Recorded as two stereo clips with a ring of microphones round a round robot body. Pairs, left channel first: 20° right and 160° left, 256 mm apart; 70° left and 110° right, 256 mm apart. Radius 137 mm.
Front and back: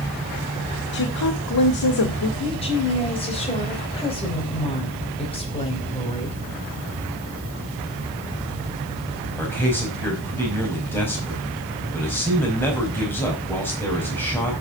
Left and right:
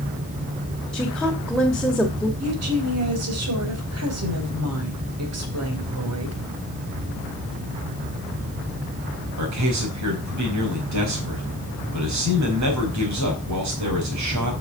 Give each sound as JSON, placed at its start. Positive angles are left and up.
{"t": 0.9, "sound": "a woman speaking", "azimuth_deg": -20, "distance_m": 1.9}
{"t": 2.4, "sound": "a woman speaking", "azimuth_deg": -90, "distance_m": 4.0}
{"t": 9.4, "sound": "a man speaking", "azimuth_deg": -105, "distance_m": 4.5}